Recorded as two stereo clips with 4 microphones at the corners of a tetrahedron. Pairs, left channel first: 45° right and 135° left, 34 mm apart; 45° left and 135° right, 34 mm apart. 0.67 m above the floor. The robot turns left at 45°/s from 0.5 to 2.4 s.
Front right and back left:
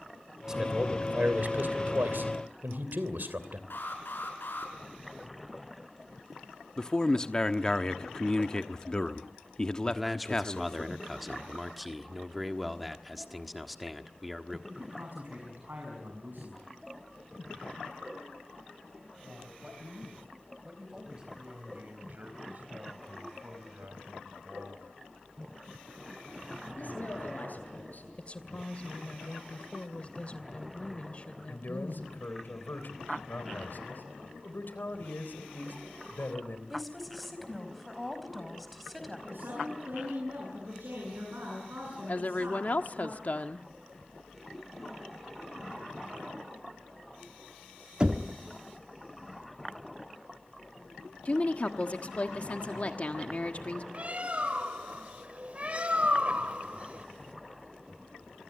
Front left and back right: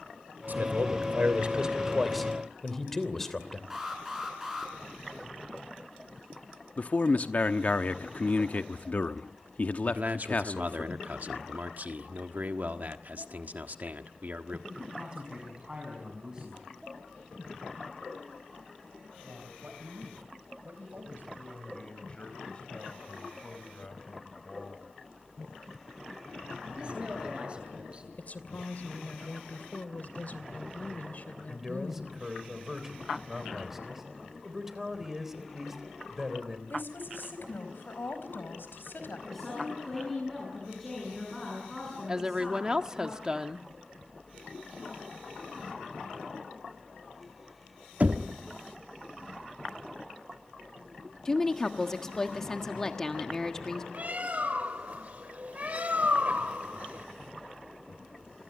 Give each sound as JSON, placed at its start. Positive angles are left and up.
{"t": 0.5, "sound": "a man speaking", "azimuth_deg": -150, "distance_m": 2.5}
{"t": 3.7, "sound": "an alarm", "azimuth_deg": -55, "distance_m": 6.5}
{"t": 6.8, "sound": "a man speaking", "azimuth_deg": 20, "distance_m": 1.0}
{"t": 9.8, "sound": "a man speaking", "azimuth_deg": -135, "distance_m": 1.5}
{"t": 14.7, "sound": "a man speaking", "azimuth_deg": 155, "distance_m": 6.0}
{"t": 19.2, "sound": "a man speaking", "azimuth_deg": -160, "distance_m": 4.5}
{"t": 21.4, "sound": "a man speaking", "azimuth_deg": 100, "distance_m": 4.0}
{"t": 26.8, "sound": "a woman speaking", "azimuth_deg": -75, "distance_m": 9.5}
{"t": 28.2, "sound": "a woman speaking", "azimuth_deg": 5, "distance_m": 2.5}
{"t": 31.5, "sound": "a man speaking", "azimuth_deg": -55, "distance_m": 4.0}
{"t": 36.7, "sound": "a woman speaking", "azimuth_deg": 45, "distance_m": 5.0}
{"t": 39.3, "sound": "a woman speaking", "azimuth_deg": 125, "distance_m": 9.0}
{"t": 42.1, "sound": "a woman speaking", "azimuth_deg": -70, "distance_m": 1.0}
{"t": 48.0, "sound": "knocking", "azimuth_deg": -170, "distance_m": 0.9}
{"t": 51.2, "sound": "a woman speaking", "azimuth_deg": -25, "distance_m": 1.5}
{"t": 53.9, "sound": "a bird", "azimuth_deg": -175, "distance_m": 1.2}